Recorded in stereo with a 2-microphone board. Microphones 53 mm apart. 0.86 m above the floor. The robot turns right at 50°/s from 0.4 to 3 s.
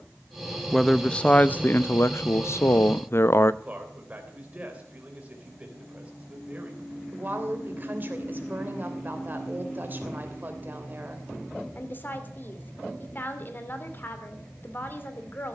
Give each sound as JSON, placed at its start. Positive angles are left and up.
{"t": 0.7, "sound": "a man speaking", "azimuth_deg": 0, "distance_m": 0.5}
{"t": 3.6, "sound": "a man speaking", "side_deg": -25, "distance_m": 4.0}
{"t": 7.1, "sound": "a woman speaking", "side_deg": -35, "distance_m": 3.0}
{"t": 11.8, "sound": "a woman speaking", "side_deg": 40, "distance_m": 2.5}